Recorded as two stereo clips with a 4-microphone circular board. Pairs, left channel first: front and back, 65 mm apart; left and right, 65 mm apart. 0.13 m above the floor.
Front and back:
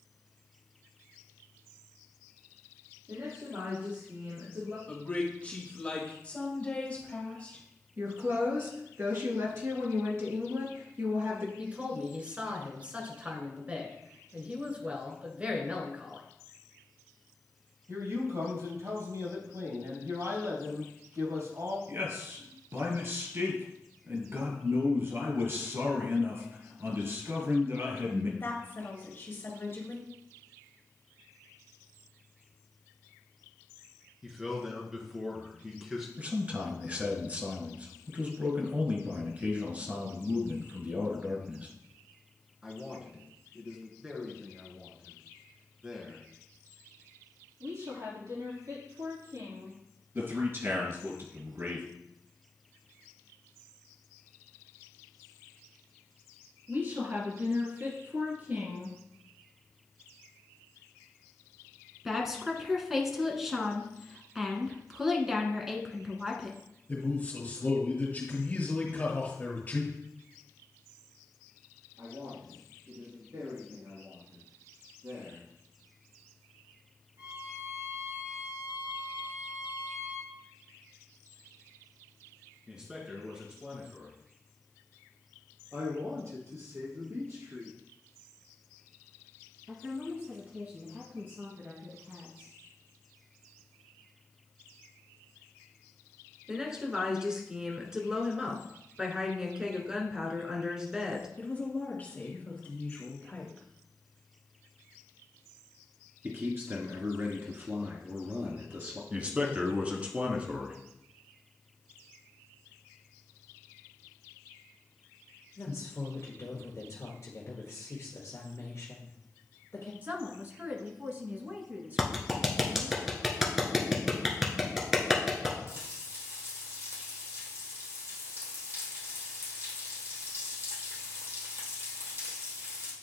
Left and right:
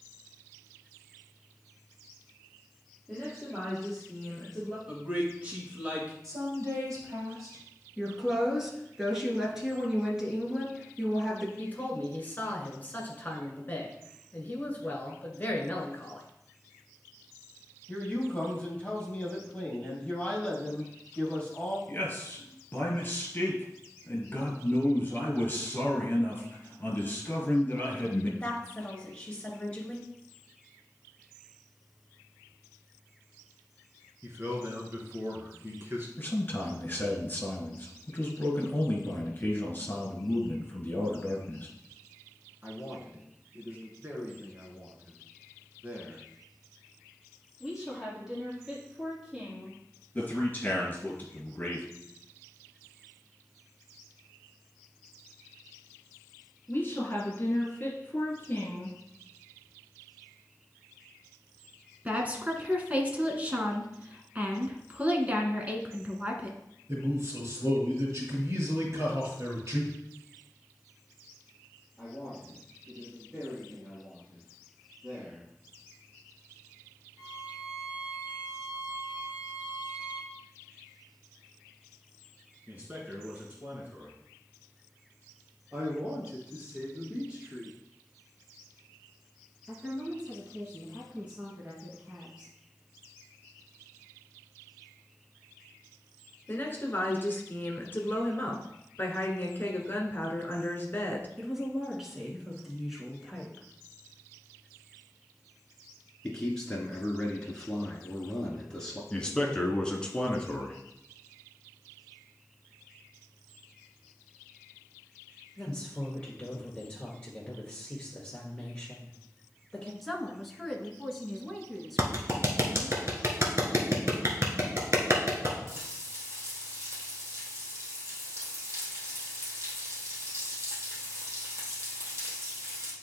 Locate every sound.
3.1 s a woman speaking: 175° left, 2.5 m
4.9 s a man speaking: 45° right, 1.9 m
6.2 s a woman speaking: 65° right, 3 m
8.0 s a woman speaking: 170° right, 2 m
11.6 s a man speaking: 125° left, 1.6 m
17.9 s a man speaking: 165° left, 3.5 m
21.9 s a man speaking: 140° left, 2.0 m
28.4 s a woman speaking: 20° left, 2 m
34.2 s a man speaking: 100° right, 1.8 m
36.2 s a man speaking: 130° left, 1.8 m
42.6 s a man speaking: 115° right, 1.5 m
47.6 s a woman speaking: 170° right, 3.5 m
50.1 s a man speaking: 145° left, 2.5 m
56.7 s a woman speaking: 135° left, 2.0 m
62.0 s a woman speaking: 105° right, 1.1 m
66.9 s a man speaking: 60° right, 3.5 m
72.0 s a man speaking: 170° right, 3 m
77.2 s a violin: 175° right, 3 m
82.7 s a man speaking: 120° right, 1.7 m
85.7 s a man speaking: 160° right, 2.5 m
89.7 s a woman speaking: 150° right, 1.9 m
96.5 s a woman speaking: 110° left, 1.3 m
101.4 s a woman speaking: 10° right, 1.7 m
106.2 s a man speaking: 160° left, 1.5 m
109.1 s a man speaking: 145° left, 1.2 m
115.6 s a woman speaking: 20° left, 1.6 m
120.0 s a woman speaking: 175° left, 1.2 m
122.0 s a clap: 95° right, 1.3 m
125.7 s frying: 135° right, 3 m